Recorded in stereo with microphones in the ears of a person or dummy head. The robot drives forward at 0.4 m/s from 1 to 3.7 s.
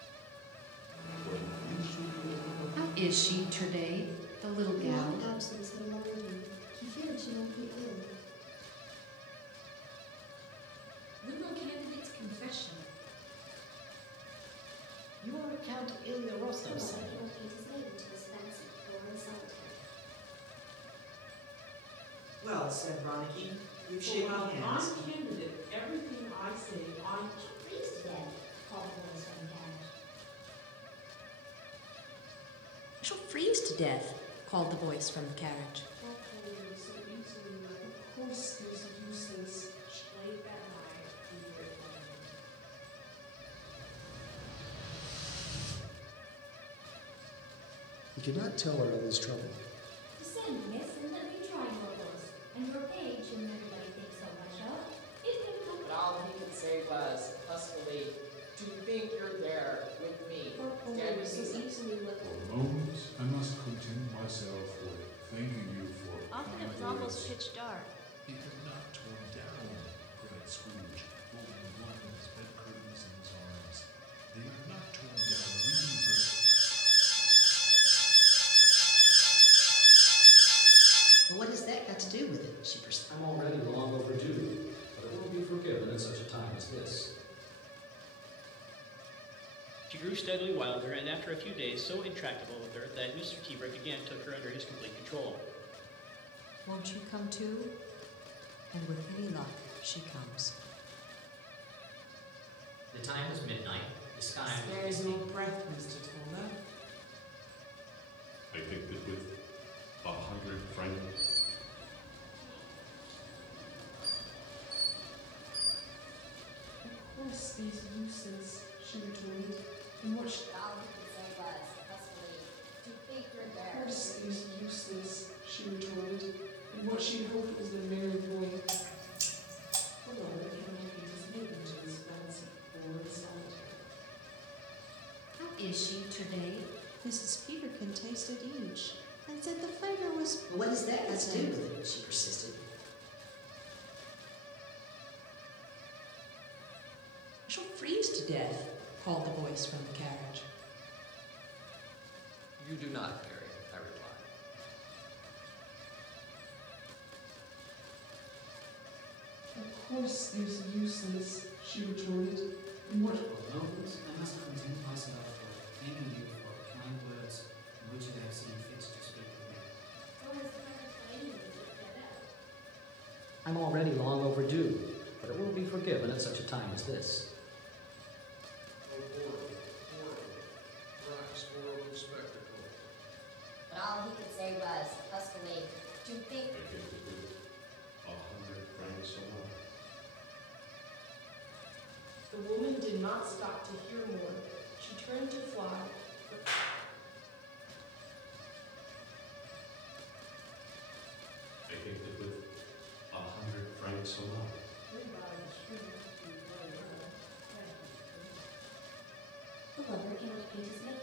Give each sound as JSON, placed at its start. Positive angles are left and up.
{"t": 1.2, "sound": "a man speaking", "side_deg": 40, "distance_m": 1.3}
{"t": 2.8, "sound": "a woman speaking", "side_deg": -60, "distance_m": 0.7}
{"t": 4.8, "sound": "a woman speaking", "side_deg": 80, "distance_m": 1.1}
{"t": 11.2, "sound": "a woman speaking", "side_deg": -55, "distance_m": 1.6}
{"t": 15.2, "sound": "a man speaking", "side_deg": -25, "distance_m": 1.2}
{"t": 16.7, "sound": "a woman speaking", "side_deg": 80, "distance_m": 2.5}
{"t": 22.4, "sound": "a man speaking", "side_deg": -75, "distance_m": 2.5}
{"t": 24.1, "sound": "a woman speaking", "side_deg": 10, "distance_m": 3.0}
{"t": 27.4, "sound": "a woman speaking", "side_deg": 25, "distance_m": 1.6}
{"t": 33.0, "sound": "a woman speaking", "side_deg": 60, "distance_m": 0.6}
{"t": 36.0, "sound": "a woman speaking", "side_deg": 70, "distance_m": 1.9}
{"t": 37.8, "sound": "a woman speaking", "side_deg": 70, "distance_m": 2.5}
{"t": 40.1, "sound": "a woman speaking", "side_deg": -60, "distance_m": 2.5}
{"t": 43.4, "sound": "an explosion", "side_deg": 50, "distance_m": 2.0}
{"t": 48.2, "sound": "a man speaking", "side_deg": 60, "distance_m": 0.6}
{"t": 50.2, "sound": "a woman speaking", "side_deg": -75, "distance_m": 2.0}
{"t": 55.8, "sound": "a woman speaking", "side_deg": -75, "distance_m": 2.0}
{"t": 60.6, "sound": "a woman speaking", "side_deg": -25, "distance_m": 0.8}
{"t": 62.2, "sound": "a man speaking", "side_deg": -35, "distance_m": 1.1}
{"t": 66.3, "sound": "a woman speaking", "side_deg": 5, "distance_m": 0.5}
{"t": 68.3, "sound": "a man speaking", "side_deg": -40, "distance_m": 0.8}
{"t": 75.2, "sound": "an alarm", "side_deg": 5, "distance_m": 0.8}
{"t": 81.3, "sound": "a man speaking", "side_deg": 55, "distance_m": 0.7}
{"t": 83.1, "sound": "a man speaking", "side_deg": 80, "distance_m": 2.5}
{"t": 89.9, "sound": "a man speaking", "side_deg": 5, "distance_m": 0.8}
{"t": 96.7, "sound": "a woman speaking", "side_deg": 80, "distance_m": 0.6}
{"t": 102.9, "sound": "a man speaking", "side_deg": -70, "distance_m": 1.7}
{"t": 104.5, "sound": "a woman speaking", "side_deg": -15, "distance_m": 1.3}
{"t": 108.5, "sound": "a man speaking", "side_deg": 45, "distance_m": 0.9}
{"t": 110.0, "sound": "a squeak", "side_deg": 25, "distance_m": 1.0}
{"t": 116.8, "sound": "a woman speaking", "side_deg": 35, "distance_m": 1.2}
{"t": 120.5, "sound": "a woman speaking", "side_deg": -20, "distance_m": 0.9}
{"t": 123.4, "sound": "a woman speaking", "side_deg": -35, "distance_m": 2.5}
{"t": 128.7, "sound": "dripping", "side_deg": -15, "distance_m": 0.7}
{"t": 130.1, "sound": "a woman speaking", "side_deg": 60, "distance_m": 3.0}
{"t": 135.4, "sound": "a woman speaking", "side_deg": 50, "distance_m": 0.8}
{"t": 137.0, "sound": "a woman speaking", "side_deg": -25, "distance_m": 0.5}
{"t": 140.5, "sound": "a man speaking", "side_deg": 75, "distance_m": 2.0}
{"t": 147.5, "sound": "a woman speaking", "side_deg": -50, "distance_m": 0.8}
{"t": 152.6, "sound": "a man speaking", "side_deg": 5, "distance_m": 0.9}
{"t": 159.6, "sound": "a woman speaking", "side_deg": 65, "distance_m": 2.5}
{"t": 163.3, "sound": "a man speaking", "side_deg": -75, "distance_m": 2.0}
{"t": 170.2, "sound": "a woman speaking", "side_deg": -10, "distance_m": 3.0}
{"t": 173.4, "sound": "a man speaking", "side_deg": 15, "distance_m": 0.8}
{"t": 178.8, "sound": "a man speaking", "side_deg": -65, "distance_m": 1.2}
{"t": 183.7, "sound": "a woman speaking", "side_deg": 0, "distance_m": 2.5}
{"t": 186.5, "sound": "a man speaking", "side_deg": 15, "distance_m": 3.0}
{"t": 192.3, "sound": "a woman speaking", "side_deg": -50, "distance_m": 1.8}
{"t": 196.5, "sound": "a clap", "side_deg": 55, "distance_m": 3.0}
{"t": 201.7, "sound": "a man speaking", "side_deg": 85, "distance_m": 2.0}
{"t": 204.9, "sound": "a man speaking", "side_deg": 60, "distance_m": 1.8}
{"t": 209.8, "sound": "a woman speaking", "side_deg": 70, "distance_m": 3.0}